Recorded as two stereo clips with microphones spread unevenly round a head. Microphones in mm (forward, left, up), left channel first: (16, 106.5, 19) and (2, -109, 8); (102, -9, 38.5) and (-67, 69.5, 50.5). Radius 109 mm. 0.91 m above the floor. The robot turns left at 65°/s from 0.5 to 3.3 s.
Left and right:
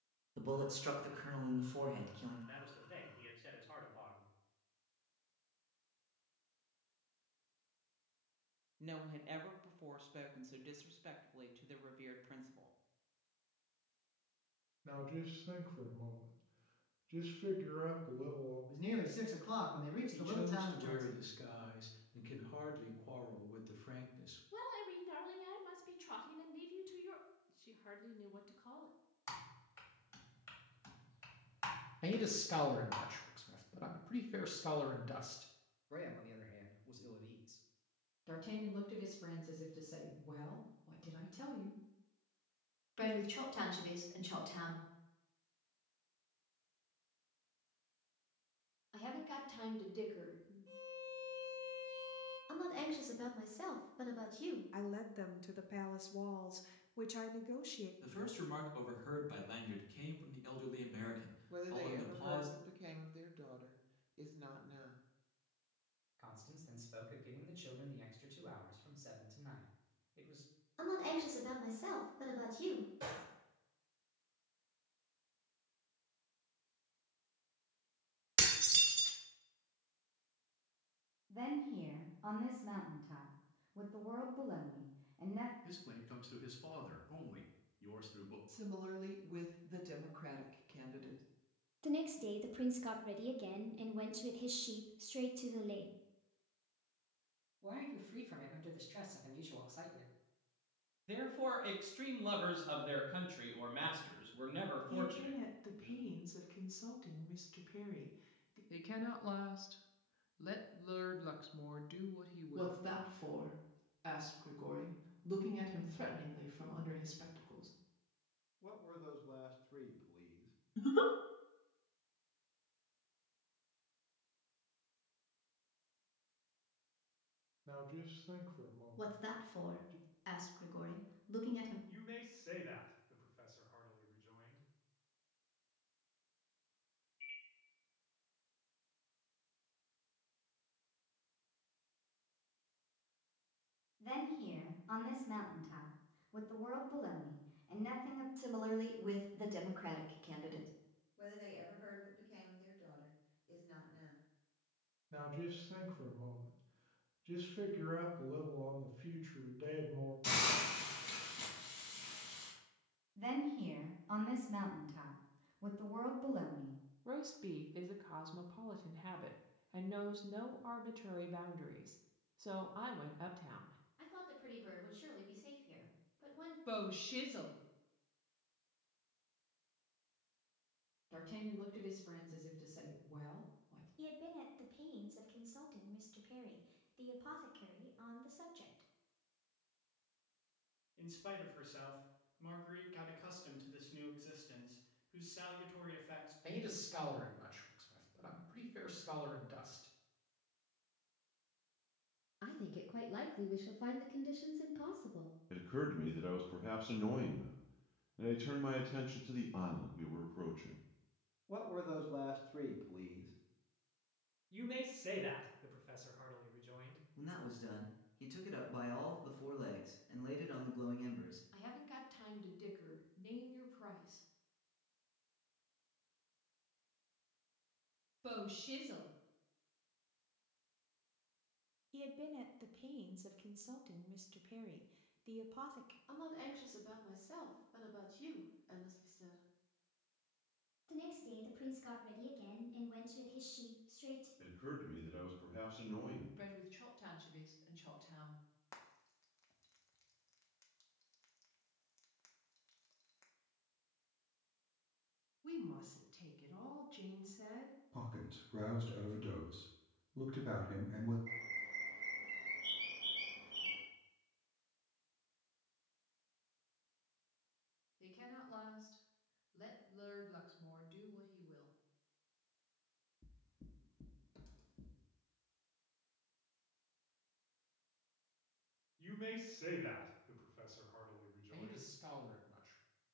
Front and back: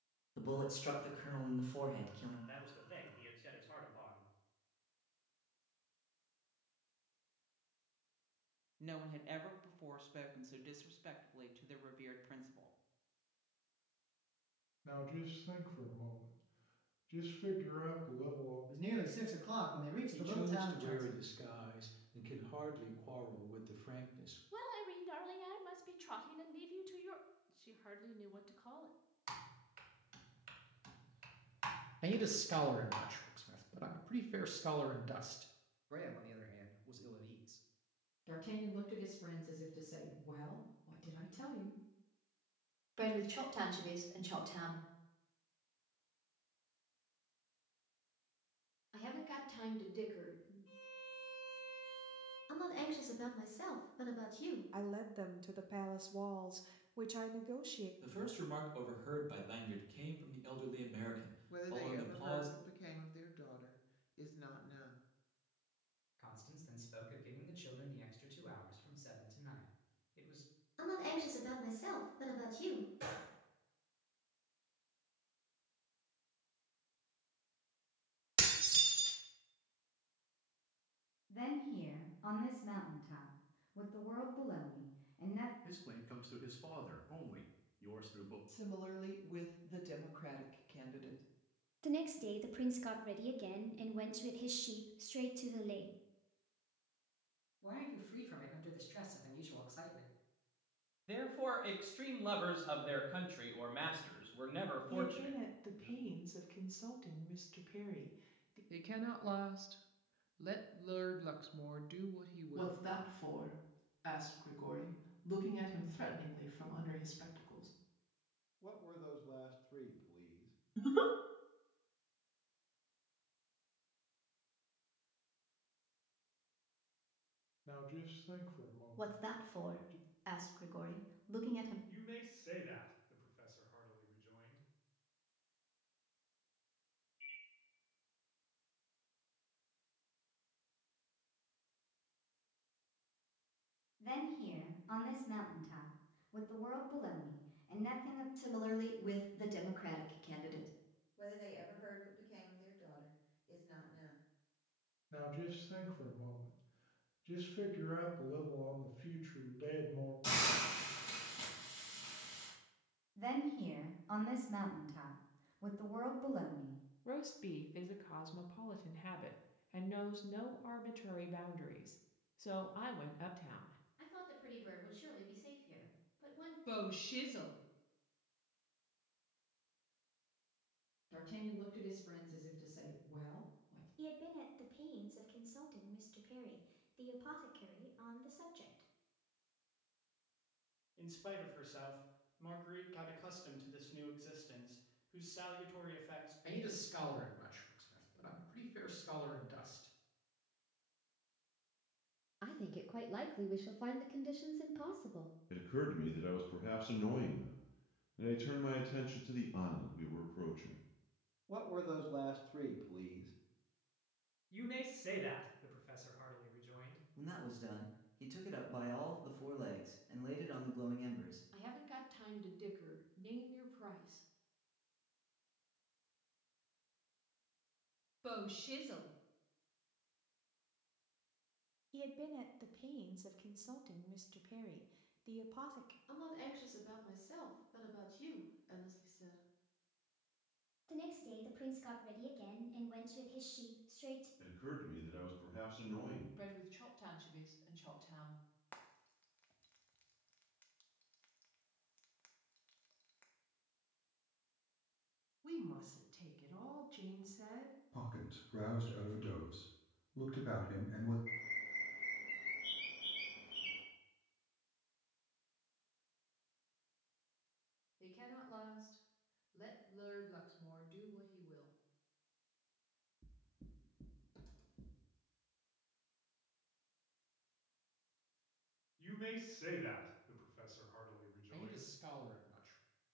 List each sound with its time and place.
0.4 s a man speaking: 45° right, 0.9 m; by 2.4 s 165° right, 0.9 m
2.5 s a man speaking: 55° left, 1.9 m; by 4.3 s straight ahead, 1.9 m
8.8 s a woman speaking: 150° right, 0.5 m
14.8 s a man speaking: 45° right, 1.3 m
18.7 s a man speaking: 100° left, 2 m
20.1 s a man speaking: 95° left, 1.3 m
24.5 s a woman speaking: 55° left, 0.9 m
29.3 s typing on a keyboard: 165° left, 1.1 m
32.0 s a man speaking: 130° left, 0.6 m
35.9 s a man speaking: 145° left, 0.9 m
38.3 s a woman speaking: 15° left, 1.3 m
43.0 s a woman speaking: 85° left, 1.6 m
48.9 s a woman speaking: 15° left, 2.5 m
50.7 s a violin: 20° right, 0.9 m
52.5 s a woman speaking: straight ahead, 1.1 m
54.7 s a woman speaking: 95° left, 0.6 m
58.0 s a man speaking: 95° left, 1.2 m
61.5 s a woman speaking: 35° right, 0.7 m
66.2 s a man speaking: 20° right, 1.7 m
70.8 s a woman speaking: 10° left, 1.9 m
73.0 s a gunshot: 165° right, 0.9 m
78.4 s dishes clattering: 135° right, 0.7 m
81.3 s a woman speaking: 25° right, 0.7 m
85.6 s a man speaking: 55° left, 1.2 m
88.5 s a woman speaking: 60° right, 1.0 m
91.8 s a woman speaking: 155° right, 0.6 m
97.6 s a man speaking: 30° right, 2.5 m
101.1 s a man speaking: 120° right, 0.9 m
104.9 s a woman speaking: 60° left, 1.2 m
108.7 s a woman speaking: 120° left, 0.6 m
112.5 s a woman speaking: 30° right, 2.5 m
118.6 s a man speaking: 40° left, 1.2 m
120.8 s a giggle: 60° left, 0.8 m
127.7 s a man speaking: 45° right, 0.8 m
129.0 s a woman speaking: 75° left, 1.1 m
131.9 s a man speaking: 10° left, 2 m
137.2 s a microwave: 25° left, 1.7 m
144.0 s a woman speaking: 20° left, 2 m
148.4 s a woman speaking: 15° right, 1.2 m
151.2 s a woman speaking: 30° left, 2 m
155.1 s a man speaking: 35° right, 1.4 m
160.2 s a hiss: 40° left, 2 m
163.2 s a woman speaking: 135° right, 0.9 m
167.1 s a woman speaking: 35° right, 0.5 m
174.0 s a woman speaking: straight ahead, 2.5 m
176.7 s a woman speaking: straight ahead, 1.2 m
181.1 s a woman speaking: 5° left, 2 m
184.0 s a woman speaking: 150° right, 1.0 m
191.0 s a man speaking: 40° left, 2.0 m
196.4 s a man speaking: 5° right, 2.5 m
202.4 s a woman speaking: 60° left, 0.6 m
205.5 s a man speaking: straight ahead, 0.6 m
211.5 s a man speaking: 155° left, 0.9 m
214.5 s a man speaking: 35° right, 1.8 m
217.2 s a man speaking: 80° left, 0.9 m
221.5 s a woman speaking: 95° left, 1.2 m
228.2 s a woman speaking: 115° right, 0.9 m
231.9 s a woman speaking: 140° right, 0.5 m
236.1 s a woman speaking: 5° left, 1.7 m
240.9 s a woman speaking: 55° left, 1.9 m
244.4 s a man speaking: 25° left, 2 m
246.4 s a woman speaking: 45° left, 1.6 m
248.7 s frying: 25° left, 0.6 m
255.4 s a woman speaking: 125° left, 1.1 m
257.9 s a man speaking: 30° right, 2 m
261.3 s a bird: 25° right, 0.7 m
268.0 s a woman speaking: 55° left, 1.7 m
273.2 s footsteps: 145° left, 0.9 m; by 274.9 s 30° left, 1.3 m
279.0 s a man speaking: 20° left, 2.5 m
281.5 s a man speaking: 160° right, 1.3 m